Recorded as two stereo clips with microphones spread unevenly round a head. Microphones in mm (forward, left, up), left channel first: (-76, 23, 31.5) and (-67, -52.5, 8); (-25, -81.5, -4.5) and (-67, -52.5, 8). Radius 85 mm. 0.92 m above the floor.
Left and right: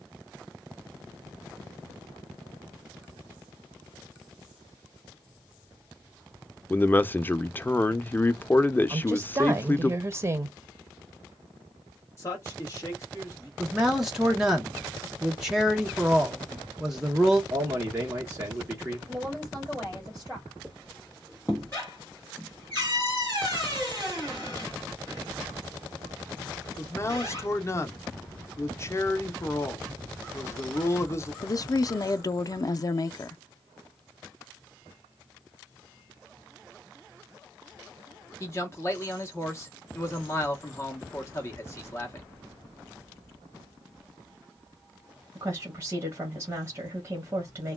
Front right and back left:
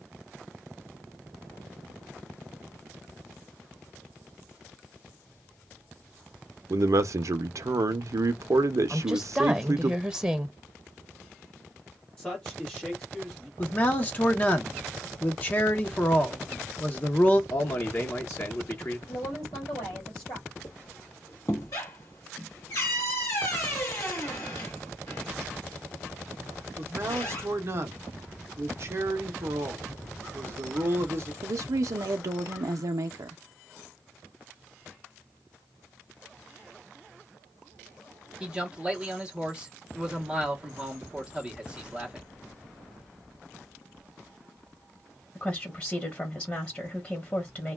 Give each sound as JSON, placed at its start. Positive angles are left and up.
{"t": 6.7, "sound": "a man speaking", "azimuth_deg": 170, "distance_m": 0.5}
{"t": 8.9, "sound": "a woman speaking", "azimuth_deg": -130, "distance_m": 0.5}
{"t": 12.2, "sound": "a man speaking", "azimuth_deg": 25, "distance_m": 0.8}
{"t": 13.6, "sound": "a man speaking", "azimuth_deg": -20, "distance_m": 0.6}
{"t": 17.5, "sound": "a man speaking", "azimuth_deg": -30, "distance_m": 0.8}
{"t": 19.1, "sound": "a woman speaking", "azimuth_deg": 5, "distance_m": 1.4}
{"t": 20.6, "sound": "a squeak", "azimuth_deg": 20, "distance_m": 0.8}
{"t": 26.8, "sound": "a man speaking", "azimuth_deg": 150, "distance_m": 0.6}
{"t": 31.4, "sound": "a woman speaking", "azimuth_deg": 145, "distance_m": 0.5}
{"t": 38.4, "sound": "a man speaking", "azimuth_deg": 60, "distance_m": 0.8}
{"t": 45.4, "sound": "a woman speaking", "azimuth_deg": -75, "distance_m": 0.9}